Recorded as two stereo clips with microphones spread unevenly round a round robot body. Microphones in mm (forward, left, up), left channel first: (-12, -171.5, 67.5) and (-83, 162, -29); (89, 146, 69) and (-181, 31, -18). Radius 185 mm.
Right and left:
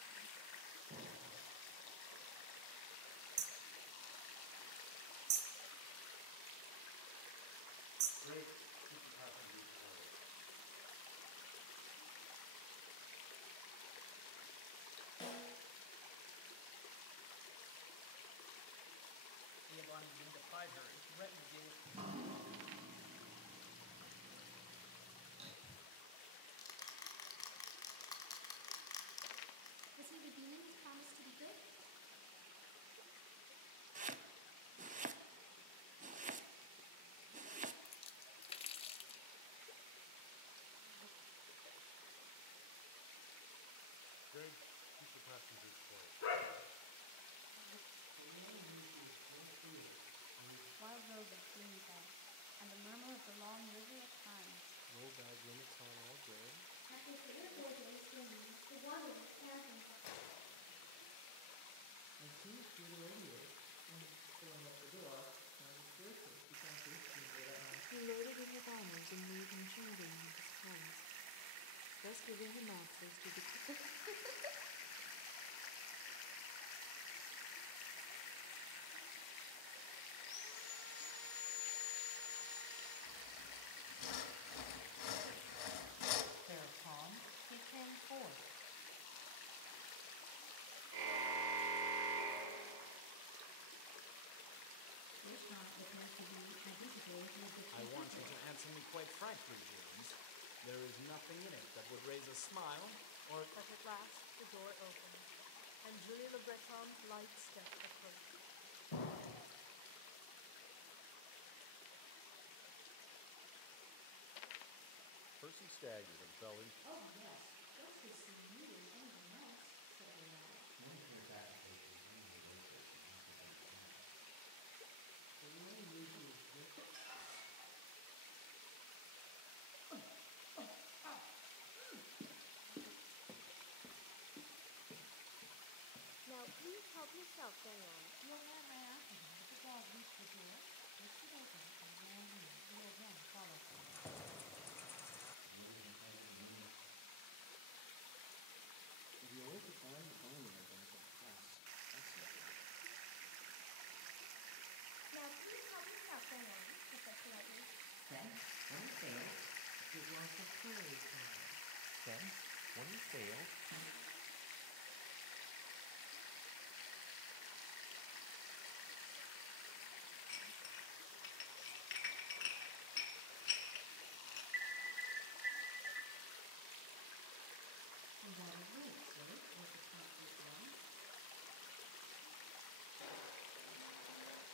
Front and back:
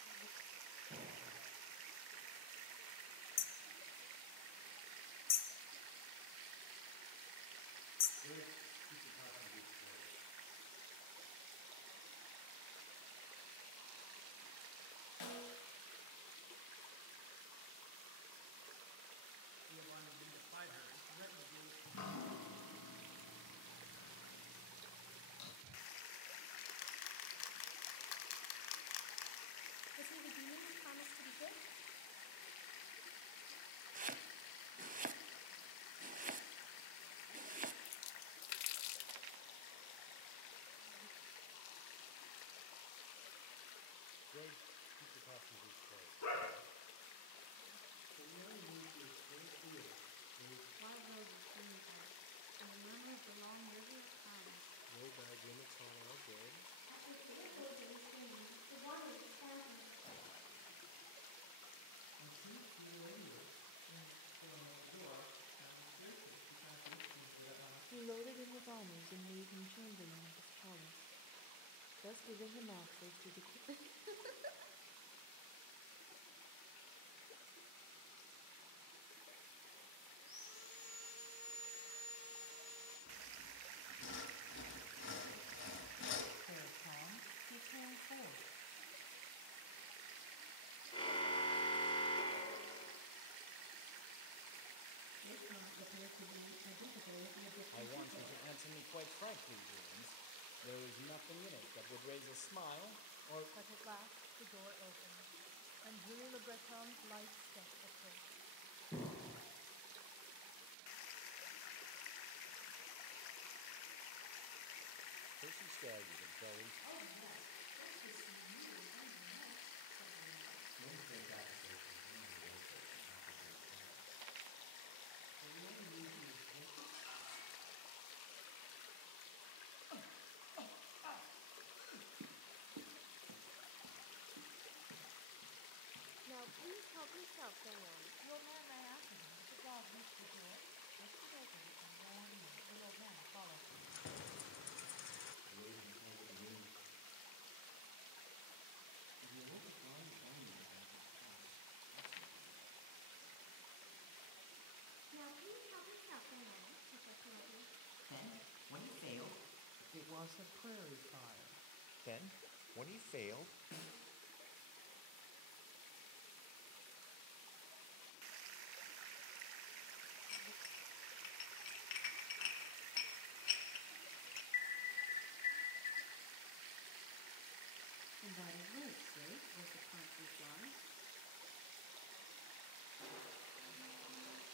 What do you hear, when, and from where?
0.9 s an explosion: 150° left, 2.5 m
3.4 s hammering: 55° left, 2.5 m
8.2 s a man speaking: 40° right, 9.5 m
15.2 s a snare drum: 5° left, 7 m
19.7 s a man speaking: 140° right, 2.5 m
21.9 s dripping: 45° left, 2.5 m
25.6 s ticking: 10° left, 2.5 m
30.0 s a woman speaking: 60° left, 2 m
34.0 s chopping: 155° left, 1.3 m
37.9 s a splash: 5° left, 0.5 m
44.3 s a man speaking: 55° right, 1.2 m
46.2 s a dog barking: 25° right, 8.5 m
48.2 s a man speaking: 65° left, 7 m
50.8 s a woman speaking: 175° left, 3 m
54.9 s a man speaking: 70° left, 1.3 m
56.9 s a woman speaking: 10° right, 10 m
60.0 s a gunshot: 60° right, 0.7 m
62.2 s a man speaking: 10° left, 5.5 m
67.9 s a woman speaking: 95° right, 1.3 m
73.7 s a giggle: 165° left, 2.0 m
80.2 s sawing: 50° right, 8.5 m
83.1 s sawing: 40° right, 1.9 m
86.5 s a woman speaking: 35° right, 2.5 m
90.9 s a car horn: 100° left, 3 m
95.2 s a woman speaking: 110° right, 6.5 m
97.7 s a man speaking: 50° right, 1.4 m
103.5 s a woman speaking: 90° right, 1.2 m
108.9 s an explosion: 60° right, 2 m
115.4 s a man speaking: straight behind, 1.1 m
116.8 s a woman speaking: 30° left, 9.5 m
120.8 s a man speaking: 60° left, 10 m
125.4 s a man speaking: 15° right, 4 m
126.8 s crumpling: 35° left, 10 m
129.9 s a shout: 10° left, 3.5 m
132.2 s footsteps: 170° left, 2.5 m; by 137.1 s 155° right, 7 m
136.3 s a woman speaking: 175° right, 1.0 m
138.2 s a woman speaking: straight ahead, 2 m
143.7 s keys jangling: 35° left, 0.6 m
145.4 s a man speaking: 70° left, 9 m
149.2 s a man speaking: 160° right, 6 m
155.1 s a woman speaking: 115° right, 2.0 m
158.1 s a man speaking: 45° left, 5.5 m
159.9 s a woman speaking: 140° left, 2.5 m
162.1 s a man speaking: 95° left, 1.2 m
163.7 s a snare drum: 80° left, 6.5 m
170.3 s dishes clattering: 15° right, 2.5 m
174.5 s an alarm: 30° left, 3 m
178.2 s a woman speaking: 110° left, 3.5 m
183.0 s crushing: 75° right, 7.5 m